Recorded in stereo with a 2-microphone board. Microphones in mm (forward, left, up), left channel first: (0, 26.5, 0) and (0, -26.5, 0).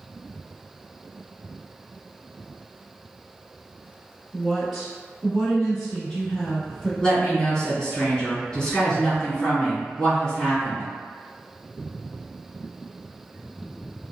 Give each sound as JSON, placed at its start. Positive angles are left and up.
{"t": 4.3, "sound": "a woman speaking", "side_deg": 5, "distance_m": 1.0}
{"t": 7.0, "sound": "a woman speaking", "side_deg": 15, "distance_m": 1.7}